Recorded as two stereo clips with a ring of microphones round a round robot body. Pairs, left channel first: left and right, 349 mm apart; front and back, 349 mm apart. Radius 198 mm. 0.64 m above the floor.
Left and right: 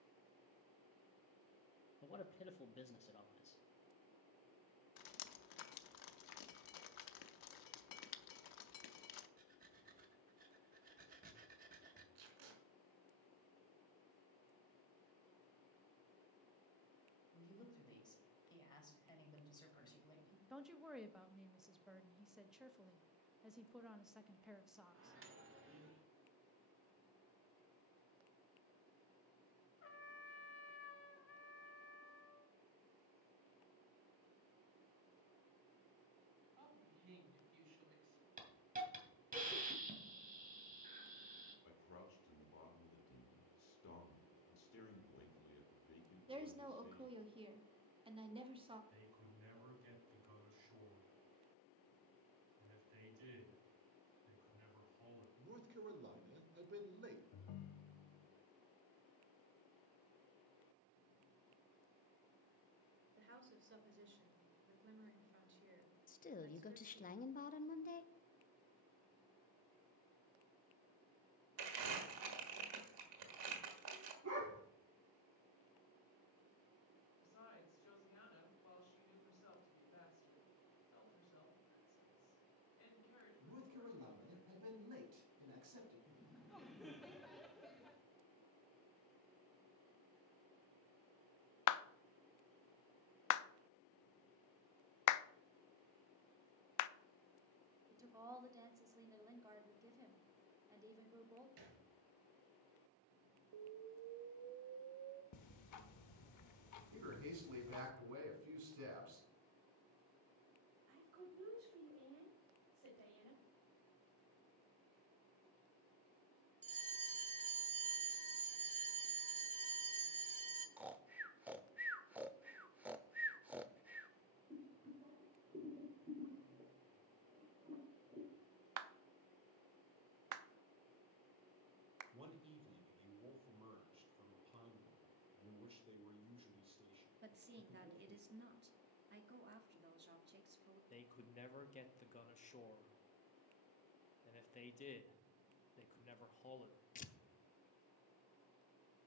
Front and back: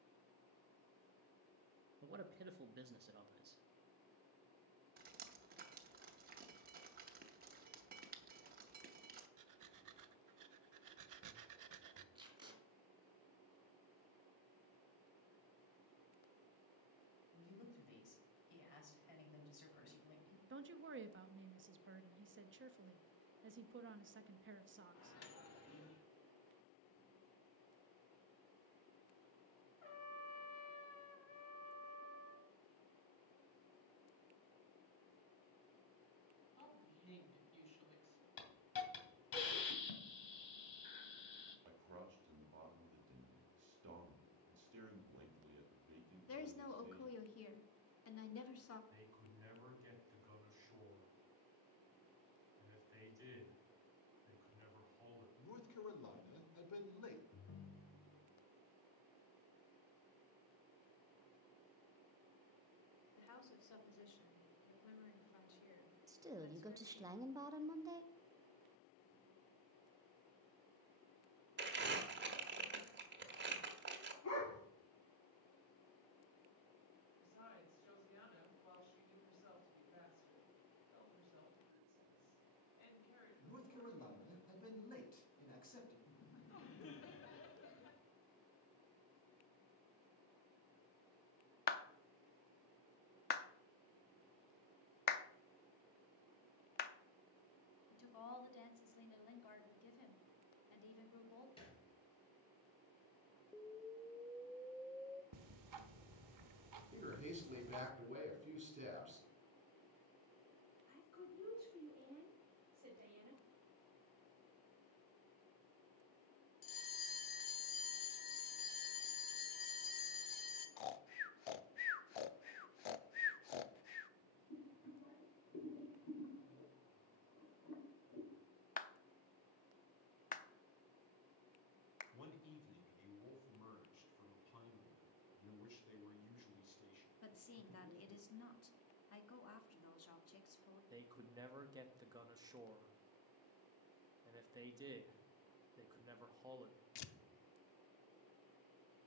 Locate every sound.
2.0 s a man speaking: 145° left, 0.6 m
5.0 s dripping: 115° left, 0.7 m
9.4 s breathing: 155° right, 0.8 m
12.2 s tape being pulled: 105° right, 2.5 m
17.3 s a woman speaking: 10° left, 4.5 m
20.5 s a woman speaking: straight behind, 0.8 m
24.9 s a microwave: 40° right, 1.7 m
29.8 s a trumpet: 35° left, 1.9 m
36.6 s a woman speaking: 70° right, 6.5 m
38.4 s a hiss: 25° right, 2.5 m
41.6 s a man speaking: 130° left, 1.3 m
46.3 s a woman speaking: 20° right, 1.5 m
48.9 s a man speaking: 100° right, 5.5 m
55.4 s a man speaking: 35° right, 2 m
57.3 s a ringtone: 60° left, 0.5 m
63.2 s a woman speaking: 35° right, 2 m
66.1 s a woman speaking: 115° left, 0.6 m
71.6 s crumpling: 120° right, 1.6 m
74.2 s a dog barking: 45° right, 4.5 m
77.2 s a woman speaking: 45° left, 3.5 m
83.4 s a man speaking: 65° right, 5.5 m
86.1 s laughter: straight ahead, 1.0 m
91.7 s a clap: 60° left, 0.6 m
97.9 s a woman speaking: 10° right, 1.8 m
101.6 s a thud: 75° right, 4 m
103.5 s an explosion: 90° right, 0.7 m
105.3 s ticking: 135° left, 0.7 m
106.9 s a man speaking: 110° right, 5.5 m
110.9 s a woman speaking: 120° right, 3 m
116.6 s a bell: 20° right, 1.3 m
120.8 s snoring: 5° right, 0.5 m
124.5 s boiling: 20° right, 3.5 m
128.8 s a clap: 65° right, 0.8 m
132.1 s a man speaking: 15° right, 3 m
137.2 s a woman speaking: 35° right, 1.5 m
140.9 s a man speaking: 120° left, 0.9 m
146.9 s tearing paper: 20° left, 0.6 m